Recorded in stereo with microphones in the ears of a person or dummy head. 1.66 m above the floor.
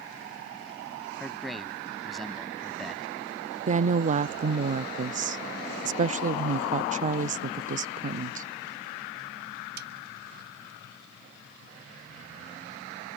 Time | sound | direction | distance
1.2 | a man speaking | 5° left (ahead or behind) | ?
3.7 | a woman speaking | 35° right (ahead or behind) | ?
9.8 | a snare drum | 60° right (ahead or behind) | ?